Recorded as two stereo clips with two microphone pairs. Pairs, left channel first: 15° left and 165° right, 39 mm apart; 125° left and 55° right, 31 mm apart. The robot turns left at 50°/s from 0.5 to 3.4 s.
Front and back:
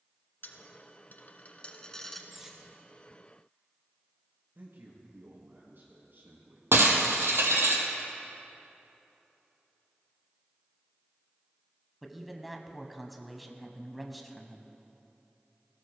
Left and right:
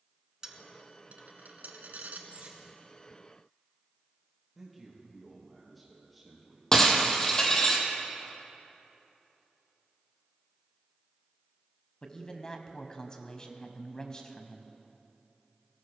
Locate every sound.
0.4 s a dropped coin: 10° left, 1.2 m; by 2.2 s 75° right, 1.2 m
2.3 s cutlery clinking: 85° right, 1.9 m; by 2.6 s 95° right, 1.9 m
4.5 s a man speaking: 150° right, 4 m
6.7 s breaking glass: 165° right, 1.7 m
12.0 s a man speaking: 105° left, 1.1 m